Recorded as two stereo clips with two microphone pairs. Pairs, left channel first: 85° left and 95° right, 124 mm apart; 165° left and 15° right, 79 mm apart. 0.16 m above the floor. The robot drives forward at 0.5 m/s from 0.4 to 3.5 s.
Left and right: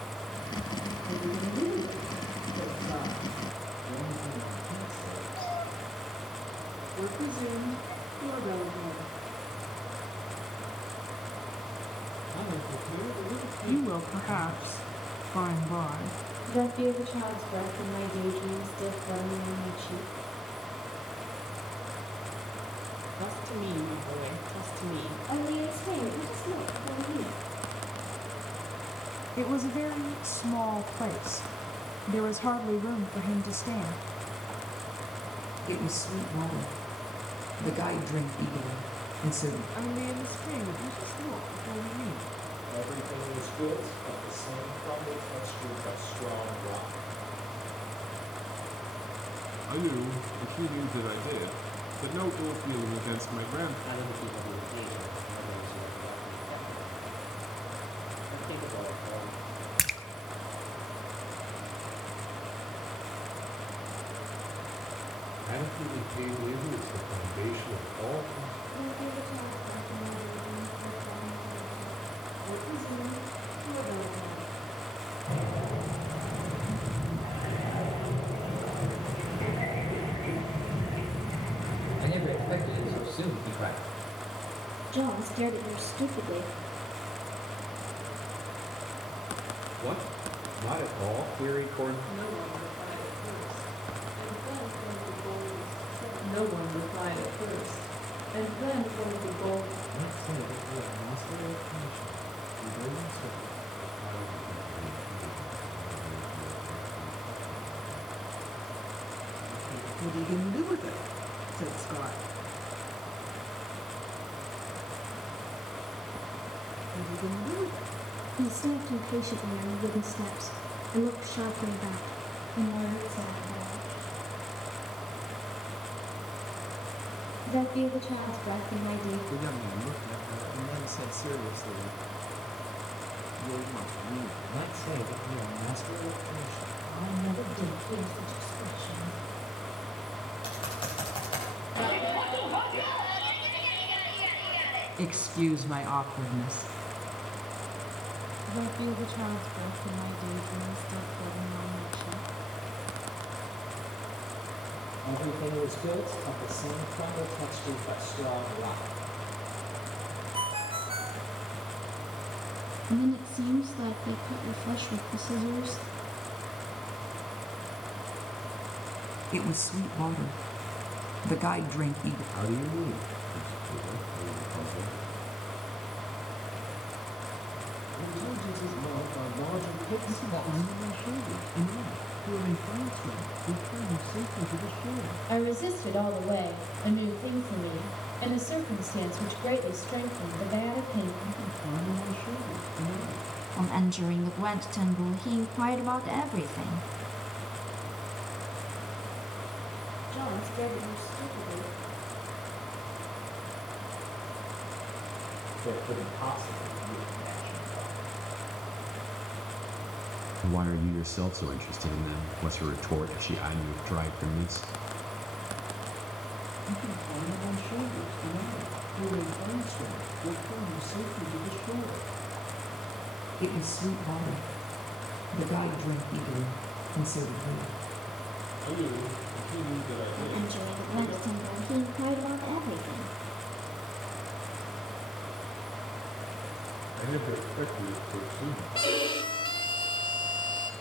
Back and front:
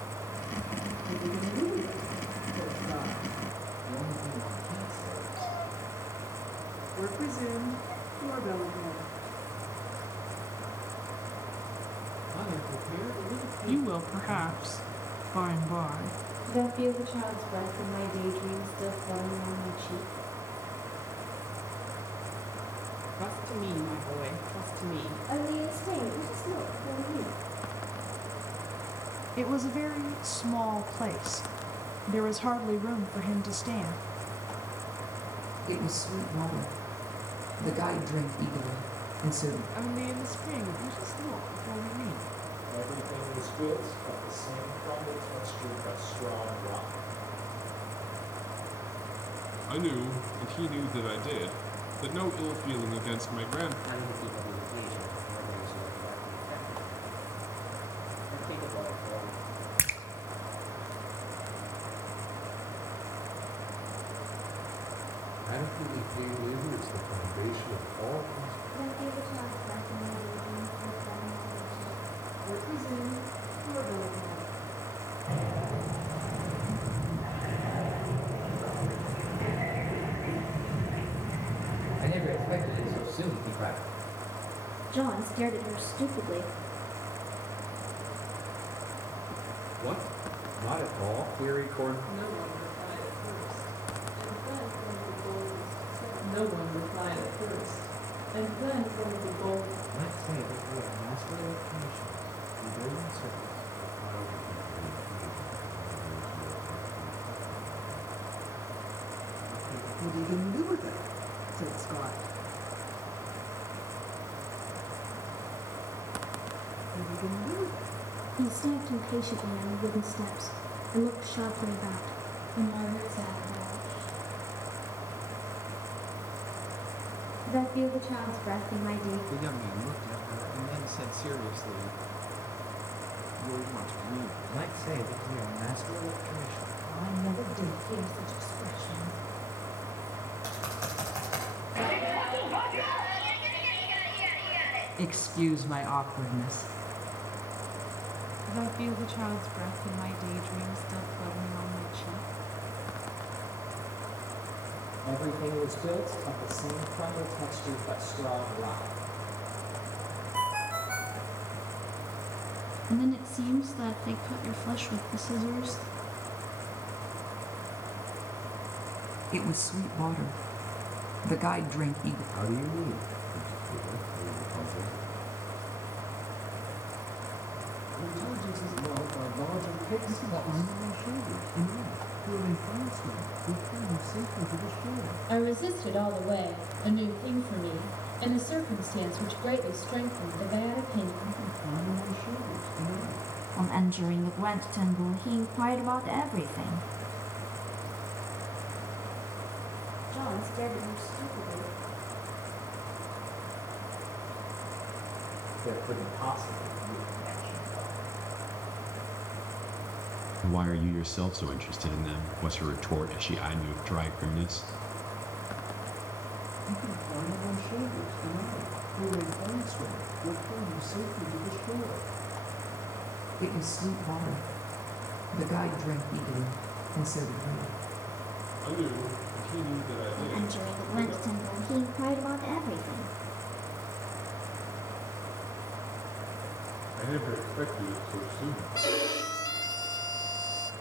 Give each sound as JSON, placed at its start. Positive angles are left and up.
{"t": 1.1, "sound": "a woman speaking", "azimuth_deg": 10, "distance_m": 7.5}
{"t": 3.9, "sound": "a man speaking", "azimuth_deg": 65, "distance_m": 5.0}
{"t": 5.4, "sound": "a cat meowing", "azimuth_deg": 140, "distance_m": 3.5}
{"t": 7.0, "sound": "a woman speaking", "azimuth_deg": -140, "distance_m": 2.0}
{"t": 12.3, "sound": "a man speaking", "azimuth_deg": 45, "distance_m": 3.0}
{"t": 13.7, "sound": "a woman speaking", "azimuth_deg": 90, "distance_m": 1.0}
{"t": 16.5, "sound": "a woman speaking", "azimuth_deg": 55, "distance_m": 4.5}
{"t": 23.2, "sound": "a woman speaking", "azimuth_deg": -85, "distance_m": 2.5}
{"t": 25.3, "sound": "a woman speaking", "azimuth_deg": 135, "distance_m": 4.5}
{"t": 29.4, "sound": "a woman speaking", "azimuth_deg": 70, "distance_m": 1.0}
{"t": 35.7, "sound": "a woman speaking", "azimuth_deg": 20, "distance_m": 3.5}
{"t": 39.8, "sound": "a woman speaking", "azimuth_deg": 35, "distance_m": 1.0}
{"t": 42.7, "sound": "a man speaking", "azimuth_deg": 20, "distance_m": 8.5}
{"t": 49.7, "sound": "a man speaking", "azimuth_deg": -115, "distance_m": 1.4}
{"t": 53.9, "sound": "a man speaking", "azimuth_deg": 135, "distance_m": 4.0}
{"t": 59.8, "sound": "a splash", "azimuth_deg": 0, "distance_m": 0.8}
{"t": 65.5, "sound": "a man speaking", "azimuth_deg": -25, "distance_m": 3.5}
{"t": 68.7, "sound": "a woman speaking", "azimuth_deg": 80, "distance_m": 3.5}
{"t": 72.4, "sound": "a woman speaking", "azimuth_deg": 70, "distance_m": 6.0}
{"t": 75.3, "sound": "breathing", "azimuth_deg": 35, "distance_m": 9.0}
{"t": 82.0, "sound": "a man speaking", "azimuth_deg": 35, "distance_m": 4.5}
{"t": 84.9, "sound": "a woman speaking", "azimuth_deg": -75, "distance_m": 2.5}
{"t": 89.8, "sound": "a man speaking", "azimuth_deg": -30, "distance_m": 3.0}
{"t": 92.0, "sound": "a woman speaking", "azimuth_deg": 10, "distance_m": 7.0}
{"t": 96.2, "sound": "a woman speaking", "azimuth_deg": 25, "distance_m": 9.5}
{"t": 99.8, "sound": "a man speaking", "azimuth_deg": 55, "distance_m": 3.5}
{"t": 104.0, "sound": "a man speaking", "azimuth_deg": -15, "distance_m": 4.5}
{"t": 110.0, "sound": "a woman speaking", "azimuth_deg": -5, "distance_m": 1.9}
{"t": 116.9, "sound": "a woman speaking", "azimuth_deg": -50, "distance_m": 1.4}
{"t": 118.4, "sound": "a woman speaking", "azimuth_deg": -35, "distance_m": 2.5}
{"t": 122.6, "sound": "a woman speaking", "azimuth_deg": 0, "distance_m": 4.5}
{"t": 127.5, "sound": "a woman speaking", "azimuth_deg": 110, "distance_m": 3.0}
{"t": 129.3, "sound": "a woman speaking", "azimuth_deg": 40, "distance_m": 1.2}
{"t": 134.4, "sound": "a man speaking", "azimuth_deg": 100, "distance_m": 3.0}
{"t": 136.8, "sound": "a woman speaking", "azimuth_deg": 125, "distance_m": 6.0}
{"t": 140.4, "sound": "typing on a keyboard", "azimuth_deg": 40, "distance_m": 6.0}
{"t": 141.8, "sound": "a shout", "azimuth_deg": 40, "distance_m": 2.5}
{"t": 145.0, "sound": "a woman speaking", "azimuth_deg": -155, "distance_m": 1.2}
{"t": 148.5, "sound": "a woman speaking", "azimuth_deg": -90, "distance_m": 1.5}
{"t": 155.0, "sound": "a man speaking", "azimuth_deg": 120, "distance_m": 5.0}
{"t": 160.3, "sound": "a ringtone", "azimuth_deg": -80, "distance_m": 0.7}
{"t": 162.9, "sound": "a woman speaking", "azimuth_deg": -95, "distance_m": 1.3}
{"t": 169.3, "sound": "a woman speaking", "azimuth_deg": 140, "distance_m": 1.2}
{"t": 172.3, "sound": "a man speaking", "azimuth_deg": 145, "distance_m": 1.6}
{"t": 178.0, "sound": "a man speaking", "azimuth_deg": 120, "distance_m": 5.0}
{"t": 180.1, "sound": "a man speaking", "azimuth_deg": 10, "distance_m": 1.5}
{"t": 185.3, "sound": "a woman speaking", "azimuth_deg": 150, "distance_m": 3.5}
{"t": 191.2, "sound": "a man speaking", "azimuth_deg": 10, "distance_m": 4.0}
{"t": 193.6, "sound": "a woman speaking", "azimuth_deg": -10, "distance_m": 1.4}
{"t": 200.1, "sound": "a woman speaking", "azimuth_deg": 110, "distance_m": 5.5}
{"t": 205.6, "sound": "a man speaking", "azimuth_deg": 40, "distance_m": 8.0}
{"t": 210.4, "sound": "a man speaking", "azimuth_deg": -75, "distance_m": 1.0}
{"t": 216.7, "sound": "a man speaking", "azimuth_deg": 125, "distance_m": 4.5}
{"t": 223.4, "sound": "a woman speaking", "azimuth_deg": 125, "distance_m": 3.5}
{"t": 228.6, "sound": "a man speaking", "azimuth_deg": 95, "distance_m": 6.5}
{"t": 230.2, "sound": "a woman speaking", "azimuth_deg": -120, "distance_m": 2.5}
{"t": 237.0, "sound": "a man speaking", "azimuth_deg": 75, "distance_m": 6.5}
{"t": 238.8, "sound": "a violin", "azimuth_deg": 135, "distance_m": 0.9}